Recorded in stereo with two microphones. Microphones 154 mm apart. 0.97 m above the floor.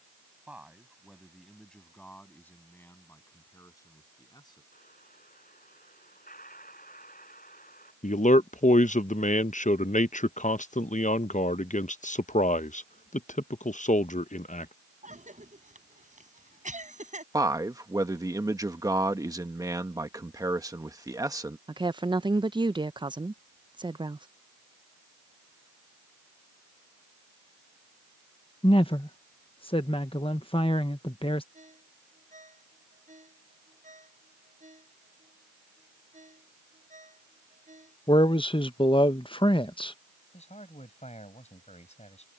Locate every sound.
0.5 s a man speaking: 10° right (ahead or behind); by 4.6 s 30° left (ahead or behind)
4.7 s an explosion: 65° left (ahead or behind)
8.0 s a man speaking: 55° left (ahead or behind)
15.0 s a cough: 55° right (ahead or behind)
17.3 s a man speaking: 25° right (ahead or behind)
21.7 s a woman speaking: 30° right (ahead or behind)
28.6 s a woman speaking: 35° left (ahead or behind)
31.5 s a ringtone: 55° right (ahead or behind)
38.1 s a man speaking: 35° left (ahead or behind)
40.3 s a man speaking: 45° left (ahead or behind)